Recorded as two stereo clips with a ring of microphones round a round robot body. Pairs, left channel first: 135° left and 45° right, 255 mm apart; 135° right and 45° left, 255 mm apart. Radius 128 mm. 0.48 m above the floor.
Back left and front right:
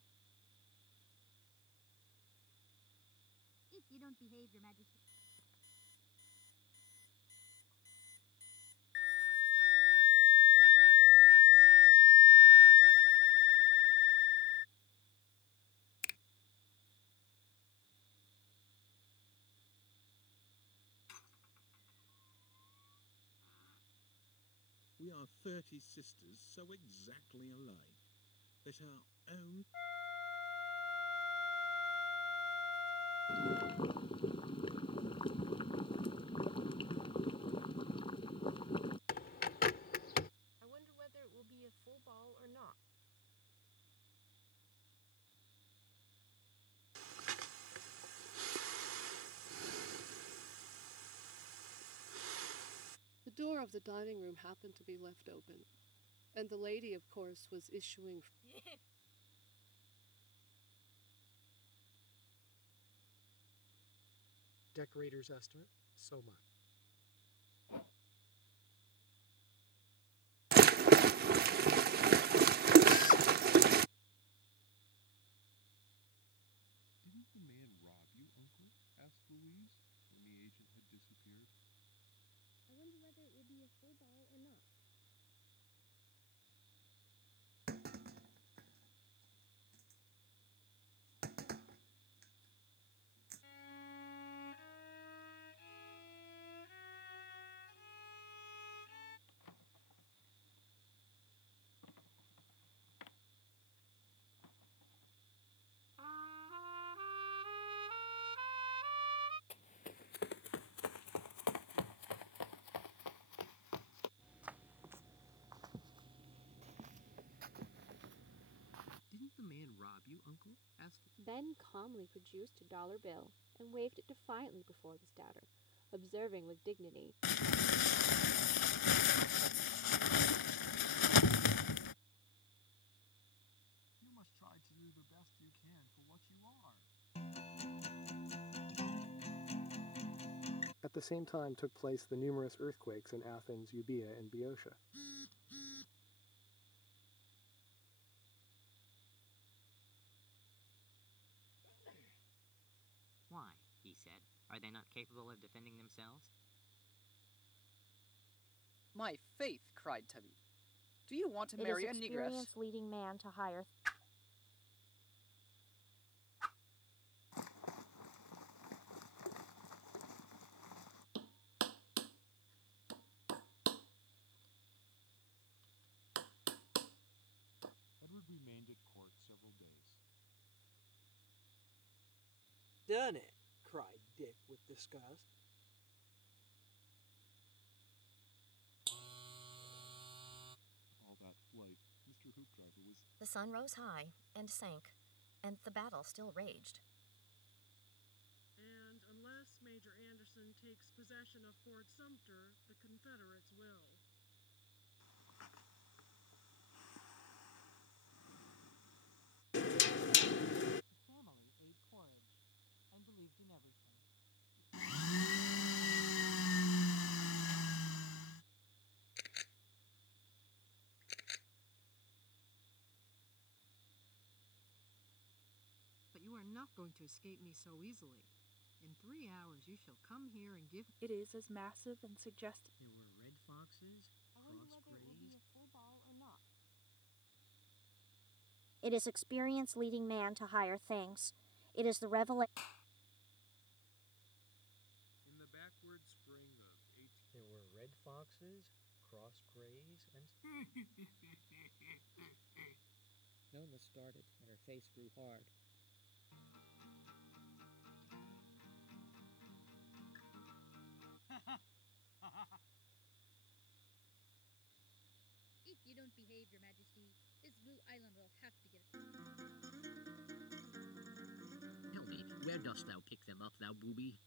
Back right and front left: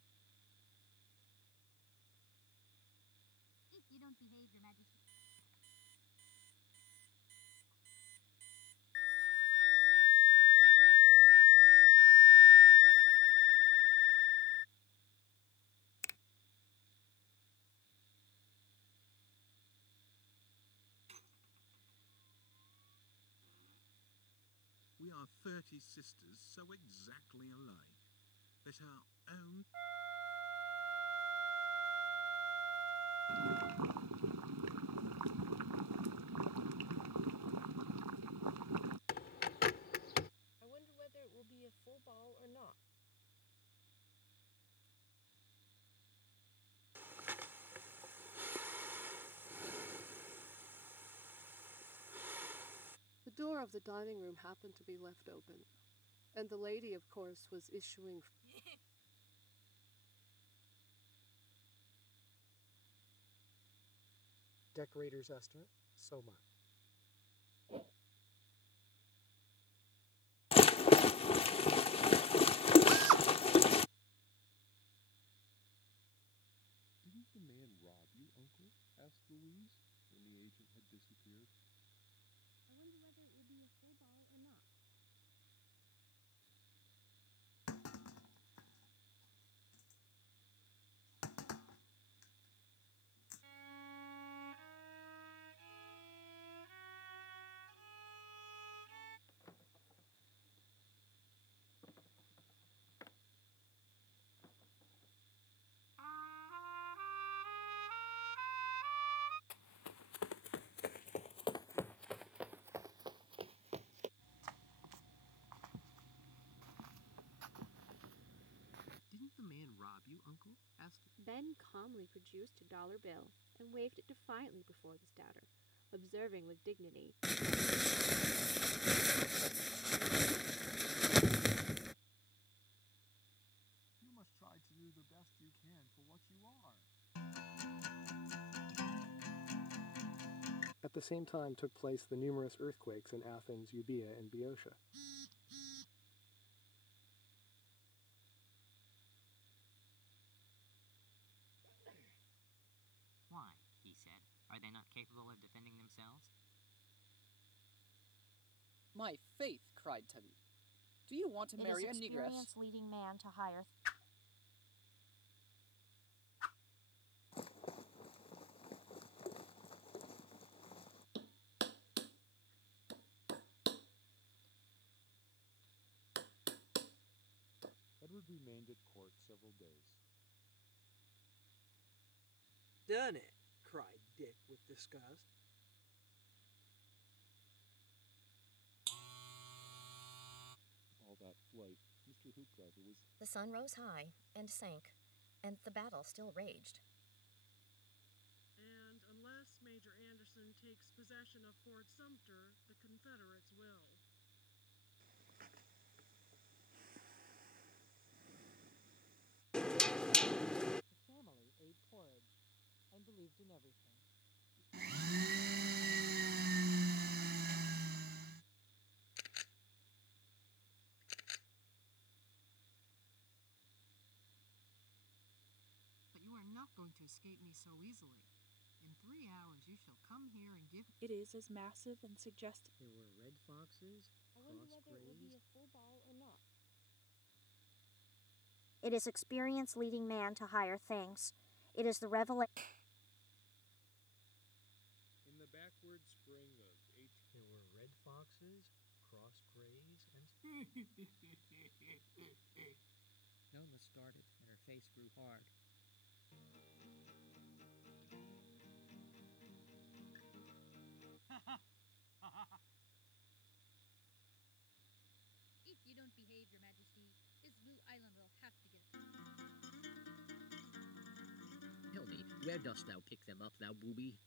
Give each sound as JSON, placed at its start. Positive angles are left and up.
{"t": 3.7, "sound": "a woman speaking", "azimuth_deg": -140}
{"t": 5.1, "sound": "an alarm clock", "azimuth_deg": 60}
{"t": 8.9, "sound": "a flute", "azimuth_deg": -175}
{"t": 16.0, "sound": "a finger snap", "azimuth_deg": 155}
{"t": 21.1, "sound": "a squeak", "azimuth_deg": 110}
{"t": 25.0, "sound": "a man speaking", "azimuth_deg": -160}
{"t": 29.7, "sound": "a flute", "azimuth_deg": 85}
{"t": 33.3, "sound": "boiling", "azimuth_deg": 65}
{"t": 39.1, "sound": "a bird", "azimuth_deg": 180}
{"t": 40.6, "sound": "a woman speaking", "azimuth_deg": -75}
{"t": 47.0, "sound": "breathing", "azimuth_deg": -35}
{"t": 53.3, "sound": "a woman speaking", "azimuth_deg": -25}
{"t": 58.4, "sound": "a giggle", "azimuth_deg": 50}
{"t": 64.8, "sound": "a man speaking", "azimuth_deg": 150}
{"t": 67.7, "sound": "a whoosh", "azimuth_deg": 115}
{"t": 70.5, "sound": "a rattle", "azimuth_deg": -75}
{"t": 72.9, "sound": "a drill", "azimuth_deg": 75}
{"t": 77.0, "sound": "a man speaking", "azimuth_deg": 150}
{"t": 82.7, "sound": "a woman speaking", "azimuth_deg": 75}
{"t": 87.7, "sound": "a clunk", "azimuth_deg": -100}
{"t": 93.4, "sound": "a violin", "azimuth_deg": 80}
{"t": 99.3, "sound": "a drawer", "azimuth_deg": 145}
{"t": 106.0, "sound": "a trumpet", "azimuth_deg": 25}
{"t": 109.5, "sound": "running footsteps", "azimuth_deg": -155}
{"t": 114.2, "sound": "footsteps", "azimuth_deg": 40}
{"t": 119.1, "sound": "a man speaking", "azimuth_deg": -175}
{"t": 121.2, "sound": "a woman speaking", "azimuth_deg": 20}
{"t": 127.2, "sound": "crumpling", "azimuth_deg": 135}
{"t": 134.0, "sound": "a man speaking", "azimuth_deg": 145}
{"t": 137.2, "sound": "a guitar", "azimuth_deg": -160}
{"t": 140.8, "sound": "a man speaking", "azimuth_deg": -175}
{"t": 144.9, "sound": "a phone buzzing", "azimuth_deg": 50}
{"t": 151.6, "sound": "a sneeze", "azimuth_deg": 90}
{"t": 153.3, "sound": "a man speaking", "azimuth_deg": 40}
{"t": 158.9, "sound": "a man speaking", "azimuth_deg": 55}
{"t": 161.6, "sound": "a woman speaking", "azimuth_deg": 50}
{"t": 163.8, "sound": "a whoosh", "azimuth_deg": -135}
{"t": 167.3, "sound": "a rattle", "azimuth_deg": 155}
{"t": 171.2, "sound": "hammering", "azimuth_deg": -5}
{"t": 178.0, "sound": "a man speaking", "azimuth_deg": 145}
{"t": 182.9, "sound": "a woman speaking", "azimuth_deg": 10}
{"t": 188.9, "sound": "a buzzer", "azimuth_deg": 25}
{"t": 190.9, "sound": "a man speaking", "azimuth_deg": 115}
{"t": 193.2, "sound": "a woman speaking", "azimuth_deg": -5}
{"t": 198.6, "sound": "a woman speaking", "azimuth_deg": 180}
{"t": 205.0, "sound": "breathing", "azimuth_deg": 105}
{"t": 209.5, "sound": "knocking", "azimuth_deg": 140}
{"t": 210.9, "sound": "a man speaking", "azimuth_deg": 150}
{"t": 214.7, "sound": "a blender", "azimuth_deg": 95}
{"t": 219.2, "sound": "a camera shutter", "azimuth_deg": -175}
{"t": 226.1, "sound": "a woman speaking", "azimuth_deg": 40}
{"t": 231.0, "sound": "a woman speaking", "azimuth_deg": 30}
{"t": 232.8, "sound": "a man speaking", "azimuth_deg": 120}
{"t": 234.3, "sound": "a woman speaking", "azimuth_deg": 160}
{"t": 238.8, "sound": "a woman speaking", "azimuth_deg": -80}
{"t": 242.6, "sound": "a clap", "azimuth_deg": 105}
{"t": 245.2, "sound": "a man speaking", "azimuth_deg": 160}
{"t": 247.3, "sound": "a man speaking", "azimuth_deg": -135}
{"t": 250.4, "sound": "laughter", "azimuth_deg": 115}
{"t": 253.5, "sound": "a man speaking", "azimuth_deg": -115}
{"t": 256.3, "sound": "a guitar", "azimuth_deg": 160}
{"t": 261.3, "sound": "laughter", "azimuth_deg": 85}
{"t": 265.6, "sound": "a woman speaking", "azimuth_deg": -170}
{"t": 268.9, "sound": "a guitar", "azimuth_deg": -125}
{"t": 271.9, "sound": "a man speaking", "azimuth_deg": 170}